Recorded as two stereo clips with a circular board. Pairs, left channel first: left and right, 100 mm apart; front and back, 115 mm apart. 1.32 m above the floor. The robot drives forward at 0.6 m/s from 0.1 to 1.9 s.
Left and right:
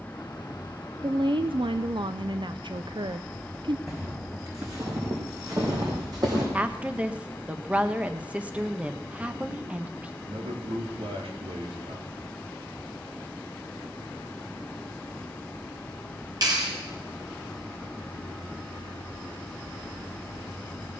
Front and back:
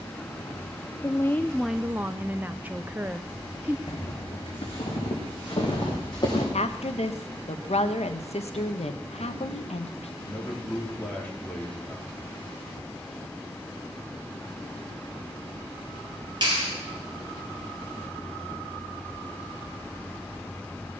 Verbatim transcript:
The lanes wind along in a natural curve. After this, the brother and sister lived happily and peacefully. Another blue flash blazed out.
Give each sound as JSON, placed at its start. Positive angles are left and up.
{"t": 1.0, "sound": "a woman speaking", "azimuth_deg": -50, "distance_m": 0.6}
{"t": 3.9, "sound": "footsteps", "azimuth_deg": -35, "distance_m": 6.0}
{"t": 6.5, "sound": "a woman speaking", "azimuth_deg": -15, "distance_m": 1.1}
{"t": 10.2, "sound": "a man speaking", "azimuth_deg": -75, "distance_m": 3.5}
{"t": 16.4, "sound": "a clap", "azimuth_deg": -135, "distance_m": 4.0}